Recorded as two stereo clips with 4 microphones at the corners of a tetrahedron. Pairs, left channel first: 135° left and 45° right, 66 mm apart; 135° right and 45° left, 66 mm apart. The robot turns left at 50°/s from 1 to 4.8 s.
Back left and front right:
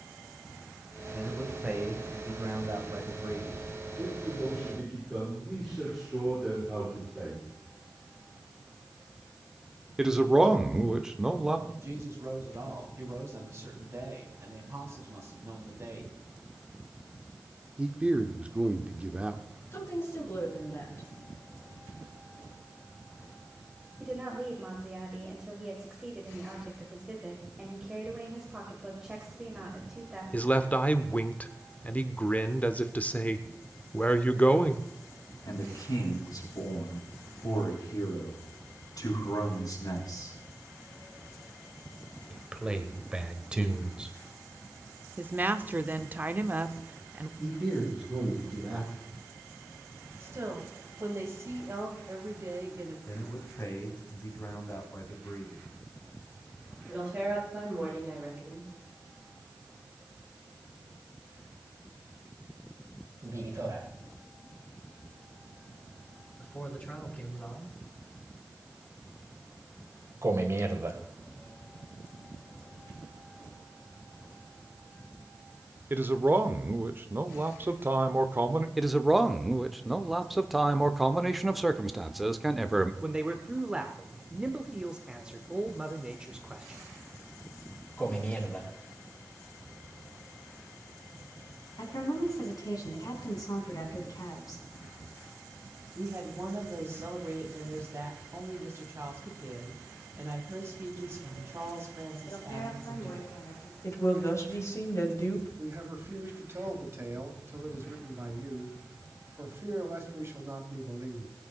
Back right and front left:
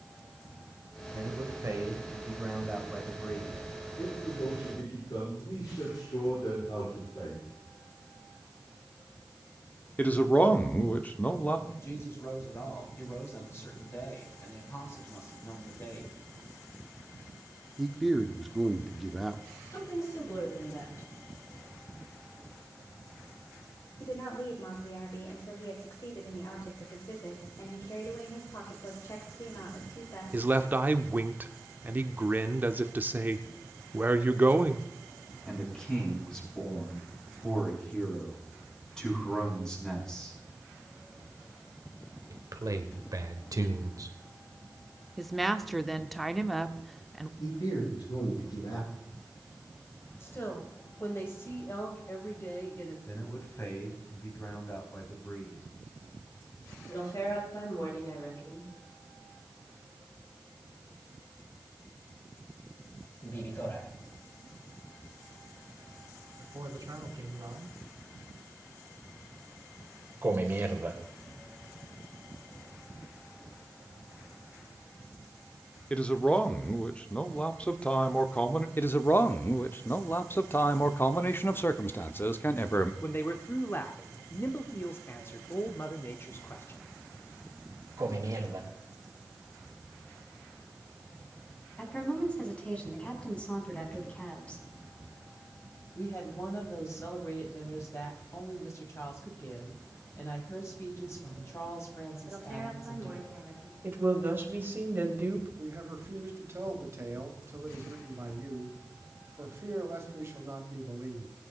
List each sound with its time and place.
1.1 s a man speaking: 45° left, 3 m; by 3.6 s 80° right, 3 m
4.0 s a man speaking: 90° right, 9.5 m; by 7.4 s 130° right, 9.5 m
10.0 s a man speaking: 110° right, 1.2 m
11.7 s a woman speaking: 90° right, 4 m
17.8 s a man speaking: 45° right, 1.0 m
19.7 s a woman speaking: 175° right, 4.5 m
24.0 s a woman speaking: 120° right, 2.5 m
30.3 s a man speaking: 85° left, 0.9 m
35.5 s a man speaking: 145° left, 5.5 m
42.3 s a man speaking: 30° left, 1.7 m
45.2 s a woman speaking: 50° right, 0.8 m
47.4 s a man speaking: 120° right, 8.5 m
50.2 s a woman speaking: 85° right, 3 m
53.0 s a man speaking: straight behind, 3.5 m
56.9 s a woman speaking: 110° right, 9 m
63.2 s a man speaking: 90° right, 6 m
66.4 s a man speaking: 70° left, 4.5 m
70.2 s a man speaking: 10° right, 2 m
75.9 s a man speaking: 75° right, 1.0 m
78.8 s a man speaking: 130° right, 0.8 m
83.0 s a man speaking: 110° right, 1.0 m
88.0 s a man speaking: 70° left, 4.5 m
91.8 s a woman speaking: 155° left, 3.5 m
96.0 s a woman speaking: 95° right, 3.5 m
102.2 s a woman speaking: 120° left, 5 m
103.8 s a woman speaking: 100° left, 3 m
105.6 s a man speaking: straight ahead, 2.5 m